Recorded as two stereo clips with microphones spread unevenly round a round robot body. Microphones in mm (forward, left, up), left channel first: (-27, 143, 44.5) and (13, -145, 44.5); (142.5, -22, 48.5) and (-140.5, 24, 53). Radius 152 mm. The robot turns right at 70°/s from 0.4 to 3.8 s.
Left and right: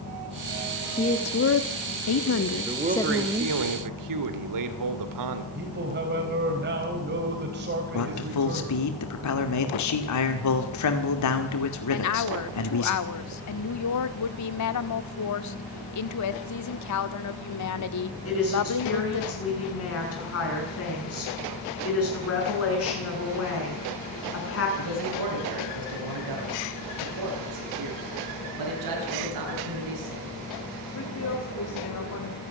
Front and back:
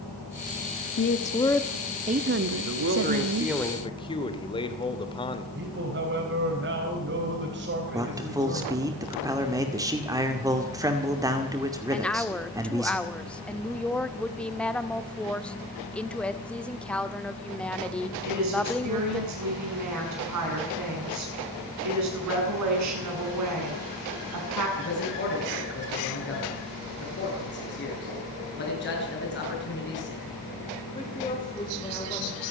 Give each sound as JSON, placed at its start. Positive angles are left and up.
{"t": 1.0, "sound": "a woman speaking", "azimuth_deg": 30, "distance_m": 1.5}
{"t": 2.6, "sound": "a man speaking", "azimuth_deg": -165, "distance_m": 2.5}
{"t": 5.5, "sound": "a man speaking", "azimuth_deg": -140, "distance_m": 4.0}
{"t": 7.9, "sound": "a man speaking", "azimuth_deg": 95, "distance_m": 2.0}
{"t": 11.9, "sound": "a woman speaking", "azimuth_deg": 75, "distance_m": 1.4}
{"t": 18.2, "sound": "a woman speaking", "azimuth_deg": 140, "distance_m": 8.0}
{"t": 24.8, "sound": "a man speaking", "azimuth_deg": -65, "distance_m": 8.5}
{"t": 30.9, "sound": "a woman speaking", "azimuth_deg": 65, "distance_m": 3.0}